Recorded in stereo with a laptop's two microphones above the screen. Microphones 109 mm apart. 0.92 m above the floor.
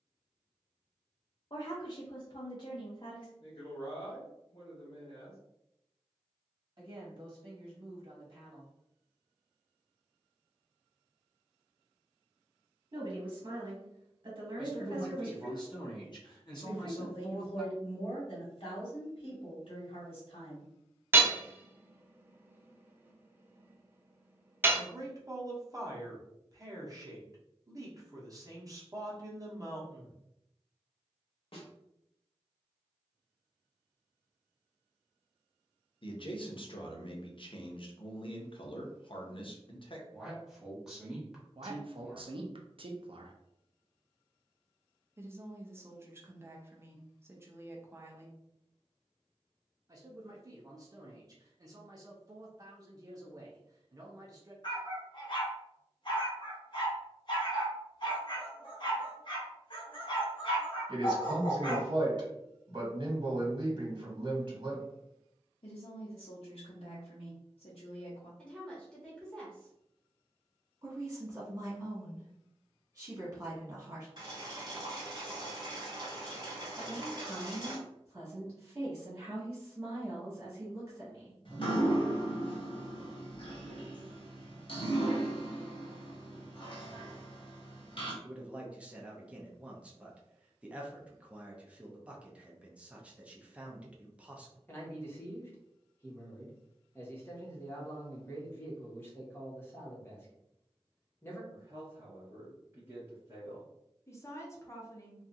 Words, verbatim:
Or how could she postpone the journey without ex Think it'll ride? What did the men ask? Again, those fingers moved on the panel. Nobody was smiling, but the I learned spoke with my professor was grandfather in the frequent Stone Age and saw we myself frequently four thou employed more than a thousand people during harvest time. A great ball of fire, pear-shaped, leaped for the same spot in the mountain. The adjacent strata may be changed only in color, hardness, and texture. White folks ain't White folks ain't particular. It is only the soldiers come back for me, said Juliet quietly. I stood with my feet upon the Stone Age and saw myself four thousand years away, and all my distress. It is clumsy in flight, but nimble in leaping from limb to limb. It is only the soldiers come back for me, said Juliet quietly. And how much did they possess? For reasons of my own, she replied in a harsh, a very kind, pleasant face, and how he smiles as he looks at me. He would have liked to set out again at once, but the effort required to fill the bucket had been such that she found it impossible. Can I be deceived? He murmured, as he stepped into the oblong and grated vehicle which they called the salad basket. Never. Her health, however, began to fail. Besides profiting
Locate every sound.
1.5 s a woman speaking: 40° left (ahead or behind), 0.5 m
3.4 s a woman speaking: 60° left (ahead or behind), 0.9 m
6.8 s a woman speaking: 40° right (ahead or behind), 1.7 m
12.9 s a woman speaking: 45° right (ahead or behind), 1.1 m
14.6 s a man speaking: 45° left (ahead or behind), 1.4 m
16.6 s a woman speaking: 60° left (ahead or behind), 1.1 m
21.1 s hammering: 20° right (ahead or behind), 0.6 m
24.8 s a man speaking: 30° right (ahead or behind), 0.8 m
31.5 s a snare drum: 60° left (ahead or behind), 0.7 m
36.0 s a man speaking: 55° left (ahead or behind), 0.6 m
40.1 s a man speaking: 5° right (ahead or behind), 1.5 m
41.5 s a man speaking: 55° right (ahead or behind), 0.6 m
45.2 s a woman speaking: 25° right (ahead or behind), 0.6 m
49.9 s a man speaking: 35° right (ahead or behind), 0.6 m
54.6 s a dog barking: 45° left (ahead or behind), 0.7 m
60.9 s a man speaking: 45° right (ahead or behind), 1.6 m
65.6 s a woman speaking: 60° left (ahead or behind), 0.7 m
68.4 s a woman speaking: 10° left (ahead or behind), 0.6 m
70.8 s a woman speaking: 30° right (ahead or behind), 1.2 m
74.2 s boiling: 40° right (ahead or behind), 1.5 m
76.8 s a woman speaking: 30° right (ahead or behind), 1.2 m
81.5 s dripping: 55° left (ahead or behind), 0.8 m
88.2 s a man speaking: 10° right (ahead or behind), 0.6 m
94.7 s a man speaking: 20° left (ahead or behind), 1.2 m
101.5 s a man speaking: 25° right (ahead or behind), 1.2 m
104.1 s a woman speaking: 25° left (ahead or behind), 0.8 m